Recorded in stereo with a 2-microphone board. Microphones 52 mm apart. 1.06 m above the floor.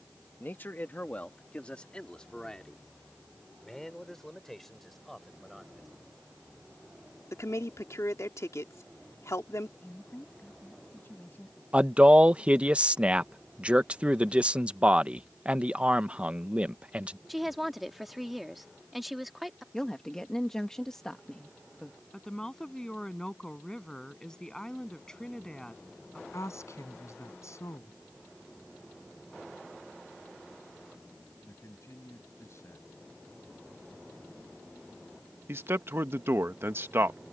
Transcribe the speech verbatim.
Nature in her wealth gives us endless variety. Man with his limitations is often monotonous. The committee procured their tickets, helped them. A dull, hideous snap jerked through the Disson's body, and the arm hung limp and... She has wanted it for three years, and she was quite... You'll have to get an injunction to stop me. At the mouth of the Orinoco River is the island of Trinidad. Ask him, is that so? The continued descent. He stepped toward the door, then stopped.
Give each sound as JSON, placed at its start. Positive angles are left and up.
{"t": 0.4, "sound": "a man speaking", "side_deg": 45}
{"t": 7.3, "sound": "a woman speaking", "side_deg": 75}
{"t": 9.8, "sound": "a woman speaking", "side_deg": 40}
{"t": 11.7, "sound": "a man speaking", "side_deg": -25}
{"t": 17.3, "sound": "a woman speaking", "side_deg": 0}
{"t": 19.7, "sound": "a woman speaking", "side_deg": 10}
{"t": 22.1, "sound": "a woman speaking", "side_deg": 10}
{"t": 26.3, "sound": "a woman speaking", "side_deg": 70}
{"t": 31.4, "sound": "a man speaking", "side_deg": 70}
{"t": 35.5, "sound": "a man speaking", "side_deg": -50}